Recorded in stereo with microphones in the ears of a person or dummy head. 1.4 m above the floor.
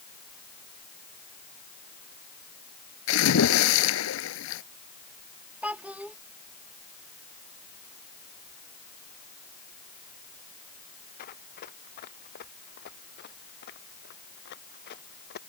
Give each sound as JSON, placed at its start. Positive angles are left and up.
{"t": 3.1, "sound": "a splash", "side_deg": 75}
{"t": 5.6, "sound": "a child speaking", "side_deg": -5}
{"t": 11.2, "sound": "running footsteps", "side_deg": 55}